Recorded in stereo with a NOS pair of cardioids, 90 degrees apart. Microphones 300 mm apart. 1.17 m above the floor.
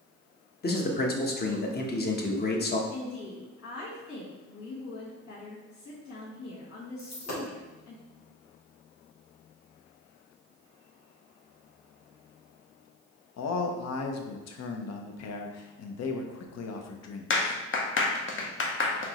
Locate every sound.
0.6 s a man speaking: 30° left, 1.0 m
2.9 s a woman speaking: 70° left, 2.0 m
7.0 s a dropped coin: 65° left, 1.5 m
13.4 s a man speaking: 60° left, 0.8 m
17.3 s a clap: 40° left, 0.8 m